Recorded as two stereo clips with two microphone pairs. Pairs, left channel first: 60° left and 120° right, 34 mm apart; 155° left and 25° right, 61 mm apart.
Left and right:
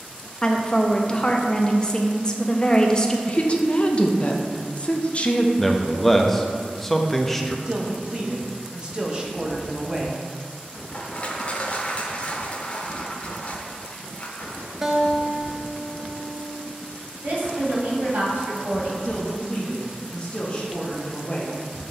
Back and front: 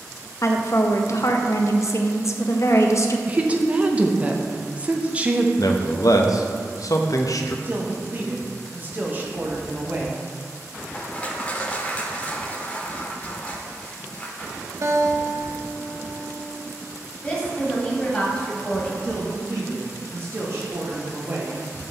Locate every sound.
0.4 s a woman speaking: 125° left, 0.6 m
3.3 s a woman speaking: 30° left, 0.6 m
5.6 s a man speaking: 145° left, 0.6 m
7.7 s a man speaking: 70° right, 1.0 m
10.9 s crushing: 95° left, 0.7 m
14.8 s a guitar: 45° right, 0.5 m
17.2 s a woman speaking: 130° right, 2 m
19.0 s a man speaking: 5° left, 1.1 m